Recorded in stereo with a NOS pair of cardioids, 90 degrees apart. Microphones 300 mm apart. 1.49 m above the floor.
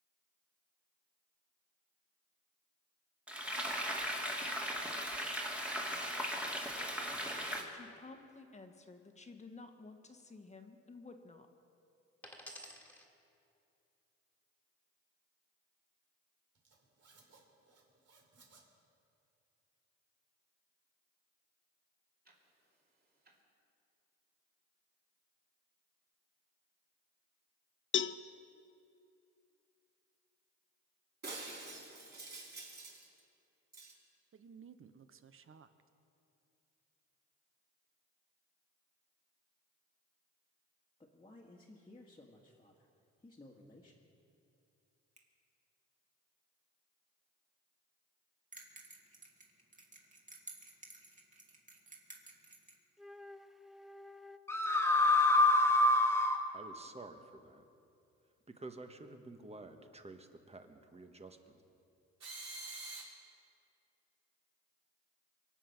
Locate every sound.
3.3 s frying: 5° right, 2 m
7.7 s a woman speaking: 25° left, 1.4 m
12.2 s a dropped coin: 5° left, 2.5 m
16.6 s a zipper: 55° right, 3 m
22.2 s ticking: 30° right, 2.5 m
27.9 s a cowbell: 45° left, 0.5 m
31.2 s breaking glass: 35° right, 4.5 m
34.3 s a woman speaking: 45° right, 1.0 m
41.0 s a man speaking: 15° left, 1.7 m
45.2 s a finger snap: 25° right, 1.7 m
48.5 s a bell: 25° right, 2.5 m
53.0 s a flute: straight ahead, 0.5 m
54.5 s a scream: 10° left, 2 m
56.5 s a man speaking: 20° right, 1.3 m
62.2 s a drill: 60° right, 5.5 m